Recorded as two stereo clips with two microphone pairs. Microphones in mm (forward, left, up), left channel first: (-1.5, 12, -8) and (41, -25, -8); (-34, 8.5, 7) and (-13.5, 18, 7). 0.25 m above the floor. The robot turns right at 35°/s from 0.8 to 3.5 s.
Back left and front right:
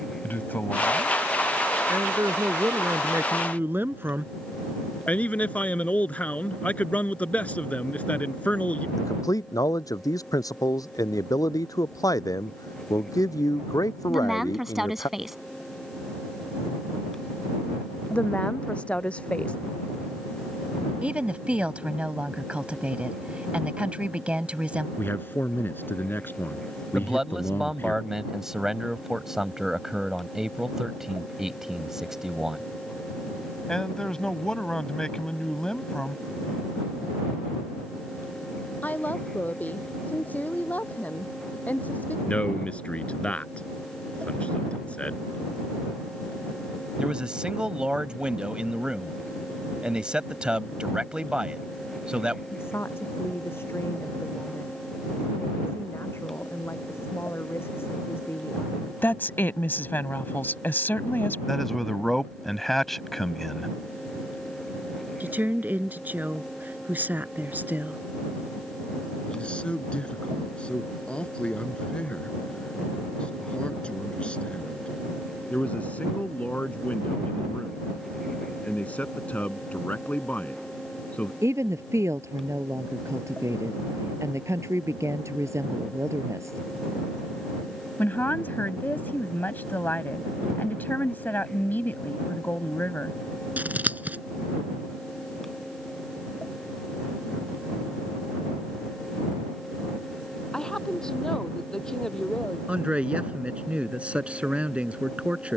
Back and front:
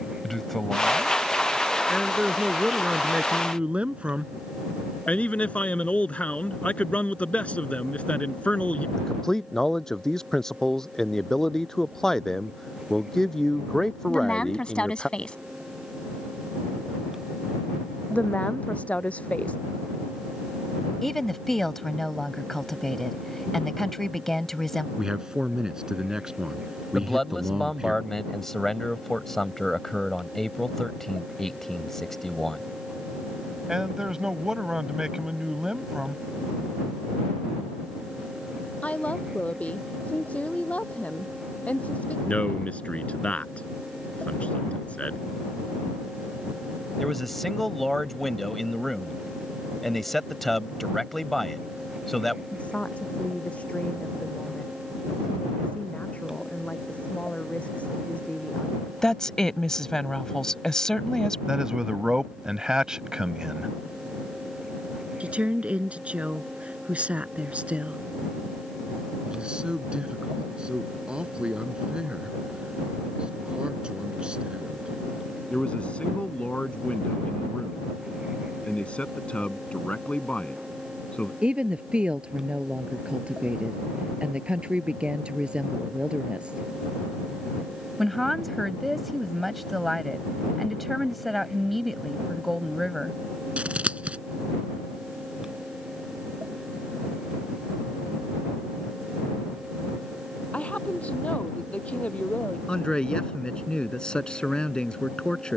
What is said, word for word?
Just a lot. And there's no wood around to make a new limb from. And even if I am an old hound, I could run with the best of them if that infernal... The complete knowledge of these principles and the ability to apply them will give you great variety. The man thrust out his face. The man thrust out his face. Even the fields were no longer cultivated, and the country began to resemble... We have four minutes to the next one. We the bloodless the bombardment period. and surrender of Fort Sumter occurred on April thirteenth, eighteen sixty-one. And there's no wood around to make him a new limb from. I loved Willoughby, sincerely loved him, and... No mystery to that, Punch Lipton said. There was a single large window in the room, and they set the tub directly by it, so that... He sought to flee the strain of the moment, make it seem natural and like the smaller risks of his daily life. That's it, Missus Van Raffles, as certainly as... That is where the rope and hatchet come in. He turned in to Joe, who sat there still. It is so difficult, so awfully unfair. It's hard to understand. There was a single large window in the room, and they set the tub directly by it. So even the fields were no longer cultivated, and the country began to resemble a wilderness. When Hans heard this, he was much delighted, and determined to set out immediately for the Golden River. I happen to know that the King of Eureka... Andrei Yefimych knew that such surroundings were torture.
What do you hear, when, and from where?
0.2 s a man speaking: 145° left; by 1.2 s 160° left
1.9 s a man speaking: 50° right; by 4.3 s 10° left
5.1 s a man speaking: 155° right
9.0 s a man speaking: 140° left
14.1 s a woman speaking: 125° right
18.1 s a woman speaking: 150° right
21.0 s a woman speaking: 90° right
25.0 s a man speaking: 90° left
26.9 s a man speaking: 105° right
33.7 s a man speaking: 70° left
38.8 s a woman speaking: 160° right
42.3 s a man speaking: 150° right
47.0 s a man speaking: 80° right
52.5 s a woman speaking: 170° right
59.0 s a woman speaking: 165° left
61.5 s a man speaking: 55° left
65.2 s a woman speaking: 15° left
69.3 s a man speaking: 70° left
75.5 s a man speaking: 160° right
81.4 s a woman speaking: 10° right
88.0 s a woman speaking: 120° left
93.6 s scissors: 20° left
100.5 s a woman speaking: 140° right
102.7 s a man speaking: 105° right